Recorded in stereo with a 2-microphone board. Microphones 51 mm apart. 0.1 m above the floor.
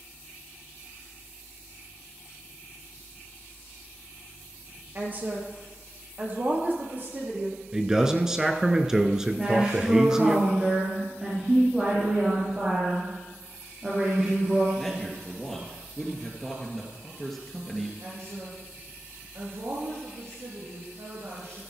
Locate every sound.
5.0 s a woman speaking: 35° right (ahead or behind), 2.5 m; by 7.6 s 40° right (ahead or behind), 5 m
7.7 s a man speaking: 10° right (ahead or behind), 1.1 m
9.4 s a woman speaking: 20° right (ahead or behind), 4.5 m
14.8 s a man speaking: 5° left (ahead or behind), 2.5 m
18.0 s a woman speaking: 75° right (ahead or behind), 4.5 m